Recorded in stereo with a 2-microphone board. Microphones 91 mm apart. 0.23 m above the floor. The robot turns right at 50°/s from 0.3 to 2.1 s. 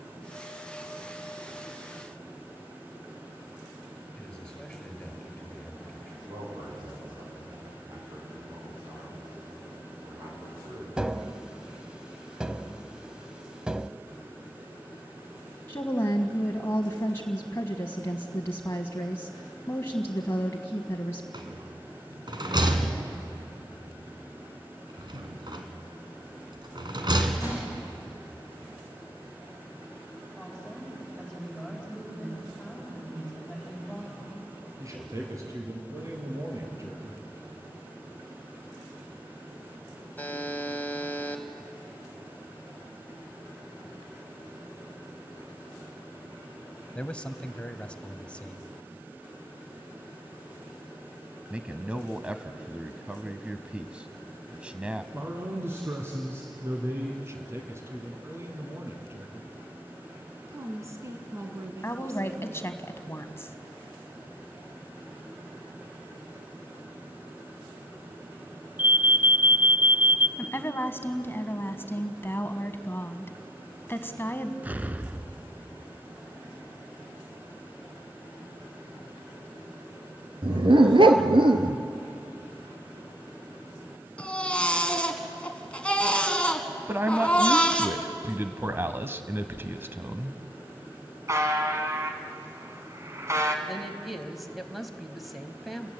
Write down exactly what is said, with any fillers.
Chauvelin, who had all the Frenchman's prejudice against the despised race, motioned to the fellow to keep at a respect. You should take us to them early in the morning, Captain. There was something very restful in the scene. Make a noble effort for the recovery of your peace. But Schnapp. Our own distresses, though they should take us to them early in the morning, Captain. I will write a check at once. From everlasting to everlasting, thou art God. That sky of... But I'm not used to it, pleaded poor Alice in a piteous tone. Then it is, it must be the same family.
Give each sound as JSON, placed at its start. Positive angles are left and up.
{"t": 4.2, "sound": "a man speaking", "side_deg": 5, "distance_m": 5.0}
{"t": 6.3, "sound": "a man speaking", "side_deg": -60, "distance_m": 9.5}
{"t": 11.0, "sound": "tapping", "side_deg": -10, "distance_m": 0.6}
{"t": 15.7, "sound": "a woman speaking", "side_deg": 30, "distance_m": 1.4}
{"t": 21.3, "sound": "a rattle", "side_deg": -60, "distance_m": 1.9}
{"t": 27.4, "sound": "a gunshot", "side_deg": -35, "distance_m": 9.5}
{"t": 30.4, "sound": "a woman speaking", "side_deg": -5, "distance_m": 8.5}
{"t": 34.8, "sound": "a man speaking", "side_deg": -40, "distance_m": 5.0}
{"t": 40.2, "sound": "a buzzer", "side_deg": 20, "distance_m": 1.6}
{"t": 47.0, "sound": "a man speaking", "side_deg": 15, "distance_m": 0.9}
{"t": 51.5, "sound": "a man speaking", "side_deg": -10, "distance_m": 1.2}
{"t": 55.1, "sound": "a man speaking", "side_deg": -30, "distance_m": 2.5}
{"t": 57.2, "sound": "a man speaking", "side_deg": -30, "distance_m": 2.5}
{"t": 60.5, "sound": "a woman speaking", "side_deg": -35, "distance_m": 2.5}
{"t": 61.8, "sound": "a woman speaking", "side_deg": 30, "distance_m": 1.3}
{"t": 68.8, "sound": "an alarm", "side_deg": -20, "distance_m": 0.9}
{"t": 70.4, "sound": "a woman speaking", "side_deg": 25, "distance_m": 1.4}
{"t": 74.6, "sound": "an explosion", "side_deg": -20, "distance_m": 0.7}
{"t": 80.4, "sound": "a dog barking", "side_deg": -75, "distance_m": 1.4}
{"t": 84.2, "sound": "a baby crying", "side_deg": 15, "distance_m": 1.8}
{"t": 86.9, "sound": "a man speaking", "side_deg": -25, "distance_m": 1.1}
{"t": 91.3, "sound": "a buzzer", "side_deg": -35, "distance_m": 2.0}
{"t": 93.7, "sound": "a woman speaking", "side_deg": 0, "distance_m": 1.0}